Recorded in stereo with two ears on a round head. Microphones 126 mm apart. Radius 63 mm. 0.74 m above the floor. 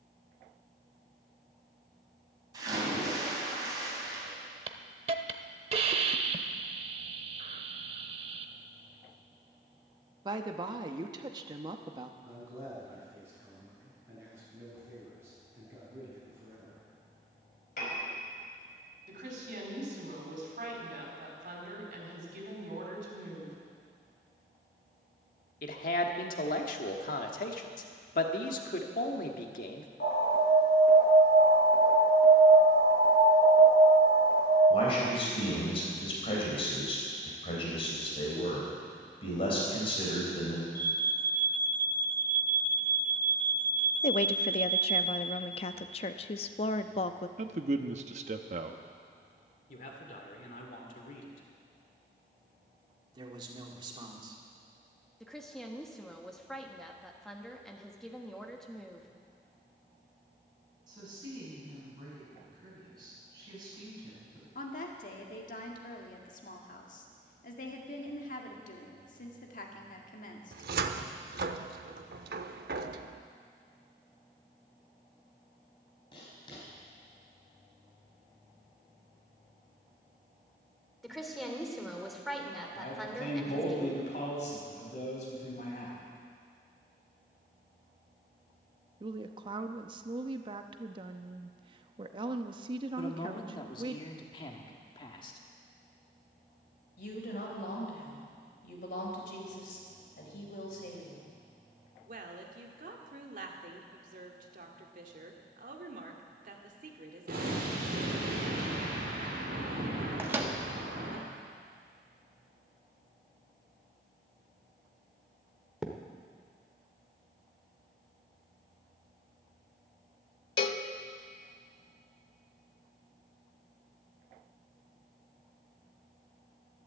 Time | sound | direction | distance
2.5 | a splash | 30° right (ahead or behind) | 3.5 m
4.7 | a hiss | 40° right (ahead or behind) | 0.7 m
10.2 | a woman speaking | 30° right (ahead or behind) | 0.8 m
12.2 | a man speaking | 20° right (ahead or behind) | 6 m
17.8 | a piano | 65° left (ahead or behind) | 4.5 m
19.1 | a woman speaking | 60° right (ahead or behind) | 4 m
25.6 | a man speaking | 65° left (ahead or behind) | 1.4 m
30.0 | an alarm | 60° left (ahead or behind) | 6 m
34.7 | a man speaking | 40° left (ahead or behind) | 3.5 m
40.8 | an alarm | 15° left (ahead or behind) | 1.2 m
44.0 | a woman speaking | 45° left (ahead or behind) | 0.6 m
47.4 | a man speaking | 55° right (ahead or behind) | 0.7 m
49.7 | a man speaking | 65° left (ahead or behind) | 2.5 m
53.1 | a man speaking | 35° right (ahead or behind) | 1.9 m
55.2 | a woman speaking | 5° left (ahead or behind) | 1.3 m
60.9 | a woman speaking | 30° right (ahead or behind) | 6 m
64.5 | a woman speaking | 65° left (ahead or behind) | 1.9 m
70.5 | a cupboard door | 80° right | 0.8 m
76.1 | writing | 35° left (ahead or behind) | 4 m
81.0 | a woman speaking | centre (ahead or behind) | 2 m
82.8 | a man speaking | 50° left (ahead or behind) | 4.5 m
89.0 | a woman speaking | 35° right (ahead or behind) | 0.7 m
93.0 | a man speaking | 35° left (ahead or behind) | 1.6 m
97.0 | a woman speaking | 75° left (ahead or behind) | 3.5 m
102.1 | a woman speaking | 60° right (ahead or behind) | 1.7 m
107.3 | an explosion | 65° right (ahead or behind) | 3.5 m
110.2 | a microwave | 15° right (ahead or behind) | 1.1 m
115.8 | a thud | centre (ahead or behind) | 1.1 m
120.6 | a cowbell | 40° left (ahead or behind) | 0.7 m